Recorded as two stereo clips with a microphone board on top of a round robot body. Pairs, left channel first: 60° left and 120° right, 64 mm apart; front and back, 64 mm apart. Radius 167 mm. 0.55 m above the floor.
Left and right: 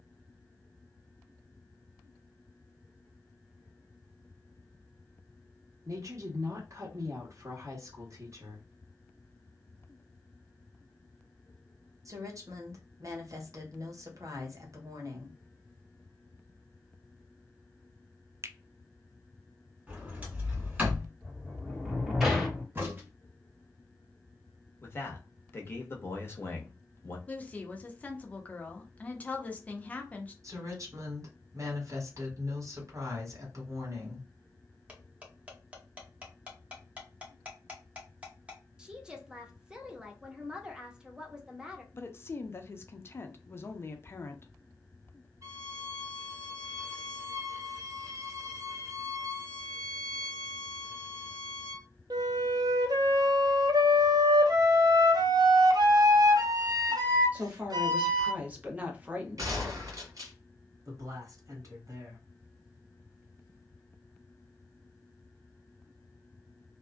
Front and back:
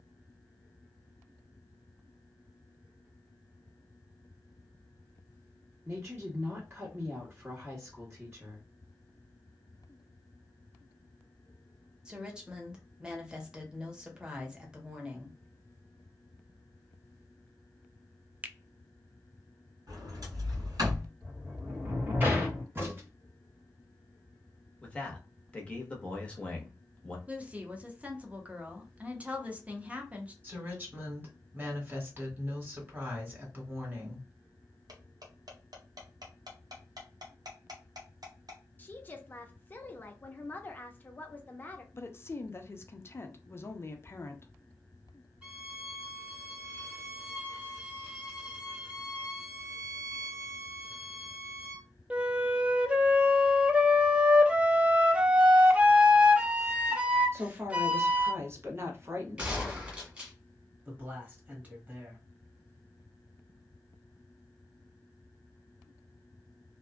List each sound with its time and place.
5.8 s a woman speaking: 140° right, 1.4 m
12.1 s a woman speaking: 105° right, 1.1 m
18.4 s a finger snap: 125° right, 0.5 m
19.9 s a sliding door: 175° left, 1.8 m
21.2 s a sliding door: 160° left, 1.4 m
22.8 s a crack: 155° right, 1.4 m
24.8 s a man speaking: 55° left, 1.2 m
27.3 s a woman speaking: 120° left, 0.9 m
30.4 s a woman speaking: 130° right, 1.9 m
34.9 s cutlery clinking: 170° left, 0.9 m
38.8 s a woman speaking: 50° right, 0.9 m
41.9 s a woman speaking: 25° left, 0.7 m
45.4 s a violin: 110° right, 1.8 m
52.1 s a flute: 110° right, 0.5 m
57.3 s a woman speaking: 175° right, 1.1 m
59.4 s a gunshot: 110° right, 1.6 m
60.9 s a man speaking: 130° right, 1.9 m